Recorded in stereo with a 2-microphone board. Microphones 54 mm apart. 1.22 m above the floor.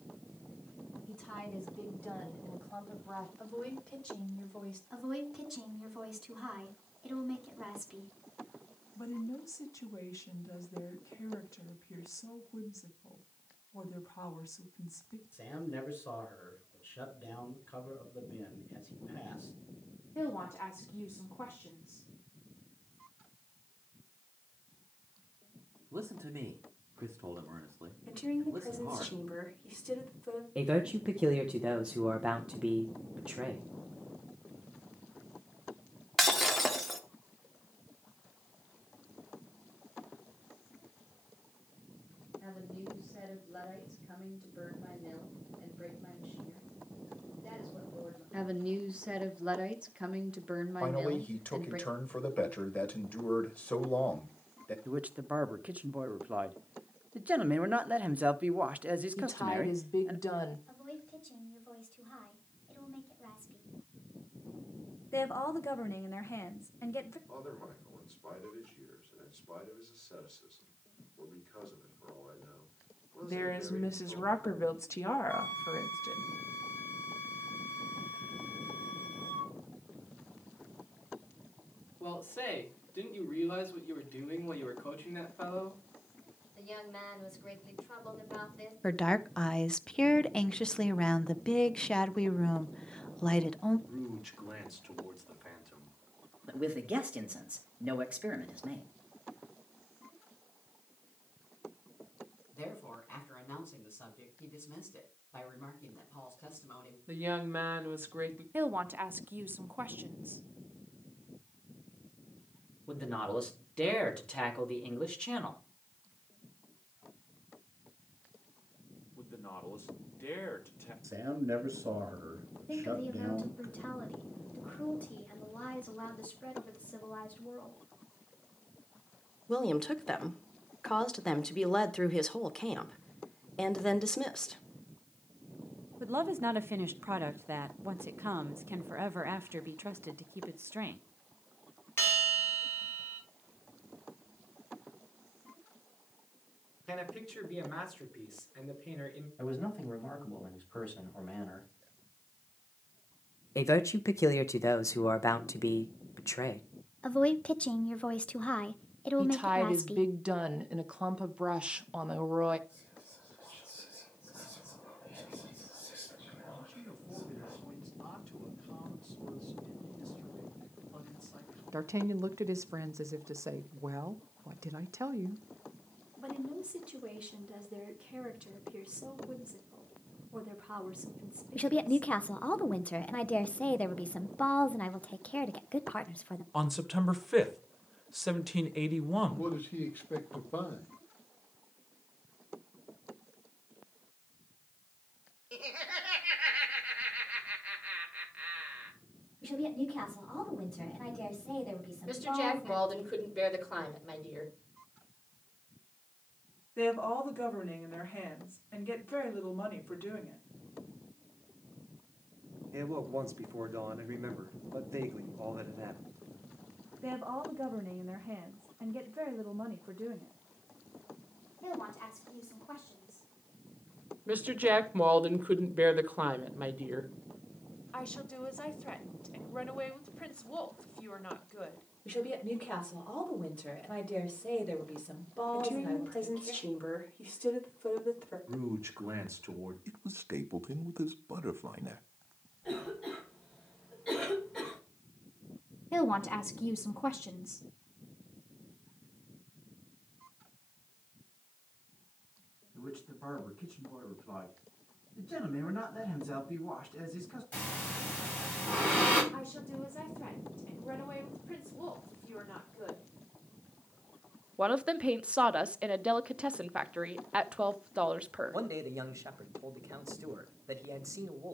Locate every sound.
1.1 s a woman speaking: 20° left (ahead or behind), 7.5 m; by 3.3 s 40° left (ahead or behind), 6.5 m
3.4 s a woman speaking: 15° left (ahead or behind), 3.5 m
4.9 s a woman speaking: 5° right (ahead or behind), 3.5 m
8.9 s a woman speaking: 85° left, 1.6 m
15.3 s a man speaking: 45° left (ahead or behind), 5 m
20.1 s a woman speaking: 50° left (ahead or behind), 2 m
25.9 s a man speaking: 60° right (ahead or behind), 1.1 m
28.1 s a woman speaking: 15° left (ahead or behind), 4.5 m
30.6 s a man speaking: 20° right (ahead or behind), 0.8 m
36.2 s breaking glass: centre (ahead or behind), 1.3 m
42.4 s a woman speaking: 20° left (ahead or behind), 4.5 m
48.3 s a woman speaking: 20° right (ahead or behind), 1.0 m
50.8 s a man speaking: 30° left (ahead or behind), 1.5 m
54.9 s a man speaking: 30° right (ahead or behind), 0.6 m
59.2 s a woman speaking: 85° left, 1.3 m
60.7 s a woman speaking: 25° left (ahead or behind), 7 m
65.1 s a woman speaking: 60° left (ahead or behind), 0.9 m
67.3 s a man speaking: 10° left (ahead or behind), 4 m
73.2 s a woman speaking: 65° left (ahead or behind), 1.1 m
75.3 s a flute: 45° left (ahead or behind), 5.5 m
82.0 s a man speaking: 40° left (ahead or behind), 2.5 m
86.5 s a woman speaking: 10° left (ahead or behind), 6 m
88.8 s a woman speaking: 15° left (ahead or behind), 0.5 m
93.9 s a man speaking: 5° right (ahead or behind), 2.5 m
96.5 s a man speaking: 25° right (ahead or behind), 2 m
102.5 s a woman speaking: 45° left (ahead or behind), 5 m
107.1 s a woman speaking: 40° right (ahead or behind), 1.4 m
108.5 s a woman speaking: 40° right (ahead or behind), 0.6 m
112.9 s a man speaking: 20° left (ahead or behind), 2.5 m
119.2 s a man speaking: 50° left (ahead or behind), 1.9 m
121.0 s a man speaking: 80° right, 2 m
122.7 s a woman speaking: 30° left (ahead or behind), 2.5 m
129.5 s a woman speaking: 15° left (ahead or behind), 0.9 m
136.0 s a woman speaking: 50° right (ahead or behind), 0.6 m
142.0 s a bell: 45° left (ahead or behind), 1.8 m
146.9 s a man speaking: 5° left (ahead or behind), 5 m
149.4 s a man speaking: 25° left (ahead or behind), 6.5 m
153.6 s a man speaking: 75° left (ahead or behind), 0.7 m
157.0 s a woman speaking: 25° left (ahead or behind), 0.5 m
159.2 s a woman speaking: 20° right (ahead or behind), 0.9 m
162.7 s whispering: 45° left (ahead or behind), 4.5 m
166.6 s a man speaking: 20° left (ahead or behind), 7 m
171.7 s a woman speaking: 70° right (ahead or behind), 0.6 m
176.2 s a woman speaking: 20° right (ahead or behind), 2.5 m
181.6 s a woman speaking: 25° left (ahead or behind), 0.6 m
186.5 s a man speaking: 5° right (ahead or behind), 1.0 m
189.4 s a man speaking: 35° left (ahead or behind), 1.9 m
195.5 s laughter: 25° right (ahead or behind), 2.5 m
199.4 s a woman speaking: 15° left (ahead or behind), 7.5 m
202.1 s a woman speaking: 5° left (ahead or behind), 4 m
206.8 s a woman speaking: 40° left (ahead or behind), 3 m
212.7 s a man speaking: 65° right (ahead or behind), 1.4 m
217.0 s a woman speaking: 50° right (ahead or behind), 0.8 m
221.6 s a woman speaking: 55° left (ahead or behind), 2.5 m
224.3 s a woman speaking: 30° right (ahead or behind), 0.8 m
227.9 s a woman speaking: 20° left (ahead or behind), 1.3 m
232.1 s a woman speaking: 20° left (ahead or behind), 4 m
235.5 s a woman speaking: 25° left (ahead or behind), 3 m
238.5 s a man speaking: 60° right (ahead or behind), 1.6 m
239.9 s a man speaking: 50° right (ahead or behind), 0.7 m
242.6 s a cough: 15° left (ahead or behind), 6 m
245.9 s a woman speaking: 50° left (ahead or behind), 0.9 m
252.7 s a man speaking: 20° left (ahead or behind), 7.5 m
257.5 s breathing: 30° left (ahead or behind), 6 m
259.3 s a woman speaking: 30° left (ahead or behind), 4.5 m
264.6 s a woman speaking: 20° right (ahead or behind), 0.5 m
268.5 s a man speaking: 85° right, 1.2 m